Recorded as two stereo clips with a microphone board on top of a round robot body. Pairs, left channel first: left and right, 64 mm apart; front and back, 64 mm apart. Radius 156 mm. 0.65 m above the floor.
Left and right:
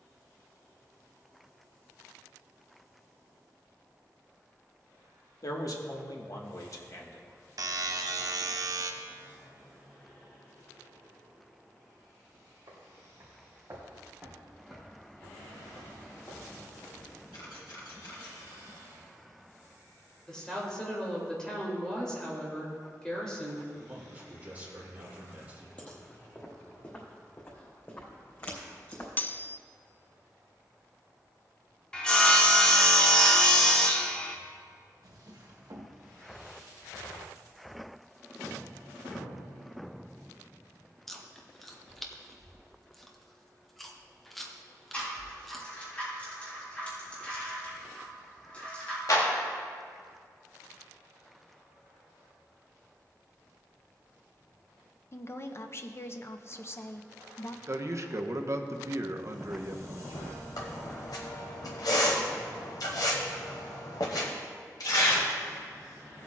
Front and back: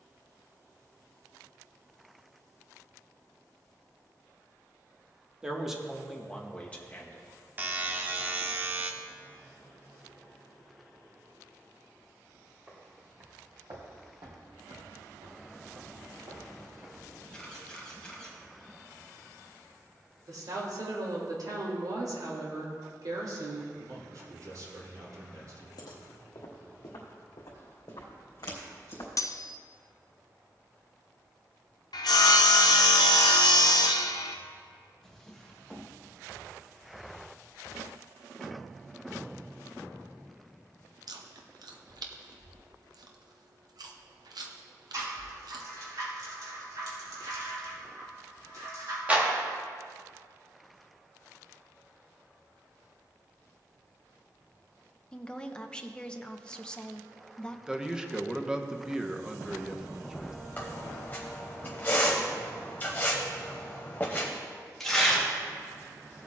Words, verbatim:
There was only one way to end it. The south citadel of the town was, however, garrisoned. The monks were just spreading out their message. And going up, she hears an officer say, that... Daryushka, what about the beer, Andrei Yevgenovich?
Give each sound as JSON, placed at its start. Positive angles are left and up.
{"t": 5.4, "sound": "a man speaking", "azimuth_deg": 100, "distance_m": 1.6}
{"t": 7.6, "sound": "a buzzer", "azimuth_deg": -120, "distance_m": 0.6}
{"t": 12.3, "sound": "footsteps", "azimuth_deg": -115, "distance_m": 3.0}
{"t": 17.3, "sound": "a camera shutter", "azimuth_deg": 80, "distance_m": 2.5}
{"t": 20.3, "sound": "a woman speaking", "azimuth_deg": 165, "distance_m": 3.0}
{"t": 23.8, "sound": "a man speaking", "azimuth_deg": -155, "distance_m": 3.0}
{"t": 25.8, "sound": "footsteps", "azimuth_deg": 15, "distance_m": 1.2}
{"t": 29.2, "sound": "cutlery clinking", "azimuth_deg": 30, "distance_m": 0.5}
{"t": 31.9, "sound": "sawing", "azimuth_deg": 10, "distance_m": 0.5}
{"t": 35.0, "sound": "a drawer", "azimuth_deg": -85, "distance_m": 1.6}
{"t": 41.1, "sound": "chewing", "azimuth_deg": 175, "distance_m": 0.9}
{"t": 44.9, "sound": "a rattle", "azimuth_deg": 160, "distance_m": 3.5}
{"t": 49.1, "sound": "a clap", "azimuth_deg": 110, "distance_m": 2.5}
{"t": 55.1, "sound": "a woman speaking", "azimuth_deg": 70, "distance_m": 1.0}
{"t": 57.7, "sound": "a man speaking", "azimuth_deg": -105, "distance_m": 1.0}
{"t": 60.6, "sound": "a squeak", "azimuth_deg": 65, "distance_m": 0.7}
{"t": 64.8, "sound": "tearing paper", "azimuth_deg": 85, "distance_m": 2.5}